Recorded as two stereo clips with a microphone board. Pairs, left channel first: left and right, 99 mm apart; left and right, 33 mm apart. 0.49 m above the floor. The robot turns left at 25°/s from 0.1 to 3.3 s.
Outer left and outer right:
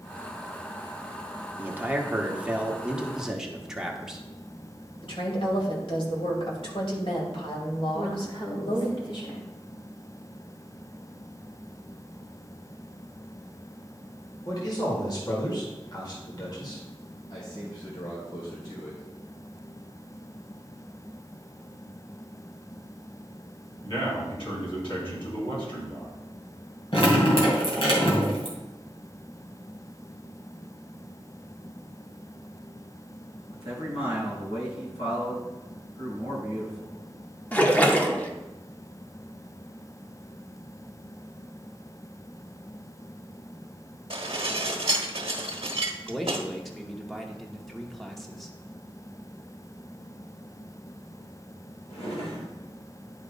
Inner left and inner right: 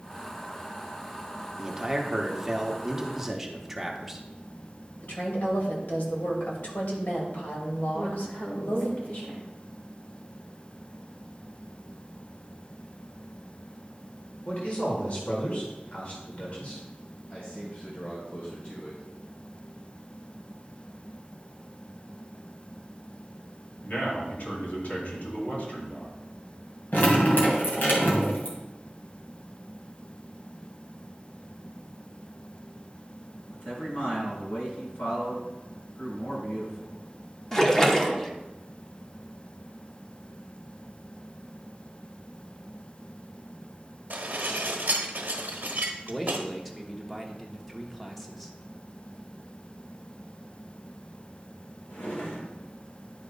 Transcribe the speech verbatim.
The entire herd fell into the possession of the trappers. The trained elephant does the work of twenty men piling logs, loading fishermen. What is all this, brothers? Asked the Duchess. I seem to draw closer to it. Now he turned his attention to the western Nile. With every mile, the way he followed grew more beautiful. Glacial lakes may be divided into three classes.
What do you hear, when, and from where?
1.6 s a man speaking: 20° right (ahead or behind), 0.9 m; by 4.2 s 5° right (ahead or behind), 0.9 m
5.0 s a woman speaking: 60° left (ahead or behind), 2 m
7.9 s a woman speaking: 50° left (ahead or behind), 1.8 m
14.4 s a man speaking: 45° left (ahead or behind), 1.9 m
17.3 s a man speaking: 55° left (ahead or behind), 2 m
23.8 s a man speaking: 60° left (ahead or behind), 4 m
26.9 s dripping: 70° left (ahead or behind), 2.5 m
33.5 s a man speaking: 75° left (ahead or behind), 4 m
37.5 s a splash: 15° left (ahead or behind), 0.8 m
44.1 s dishes clattering: 65° right (ahead or behind), 1.1 m
46.1 s a man speaking: centre (ahead or behind), 0.9 m
51.9 s a drawer: 80° left, 2.5 m